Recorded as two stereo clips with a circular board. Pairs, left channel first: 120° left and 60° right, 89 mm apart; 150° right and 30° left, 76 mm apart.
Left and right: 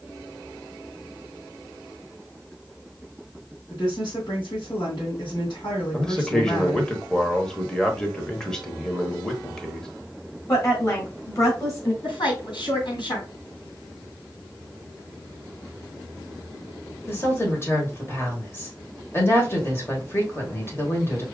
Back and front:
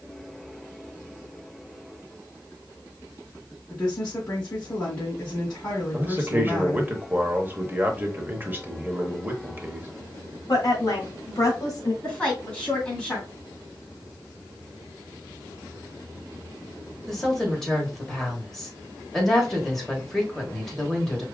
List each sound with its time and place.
3.7 s a woman speaking: 150° left, 3 m
5.9 s a man speaking: 45° left, 0.9 m
10.5 s a woman speaking: 175° left, 2 m
12.0 s a woman speaking: 135° left, 2.5 m
17.1 s a woman speaking: 130° left, 1.3 m